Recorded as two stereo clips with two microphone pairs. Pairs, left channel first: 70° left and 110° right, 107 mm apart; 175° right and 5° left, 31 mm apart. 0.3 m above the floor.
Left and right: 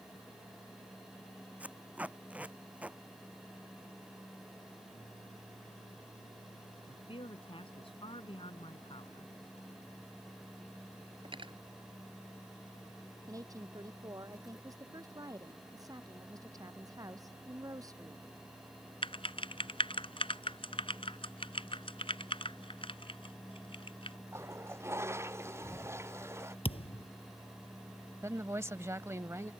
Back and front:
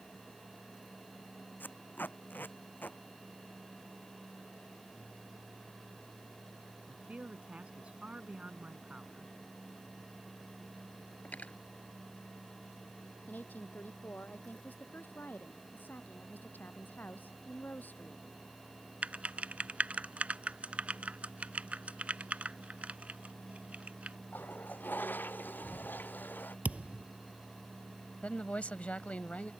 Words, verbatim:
fear of attack is far beyond my power. In eighteen thirty-four, I think, was the first rioting, the sacking of Mister Tappan's house in Rose Street. Then the voice of Jacqueline rang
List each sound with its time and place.
1.6 s tape being pulled: 175° left
6.9 s a man speaking: 45° left
11.2 s cutlery clinking: 145° right
13.3 s a woman speaking: 165° right
19.0 s typing on a keyboard: 45° left
24.3 s a toilet flushing: 175° right
26.6 s a thud: 45° left
28.2 s a woman speaking: 160° right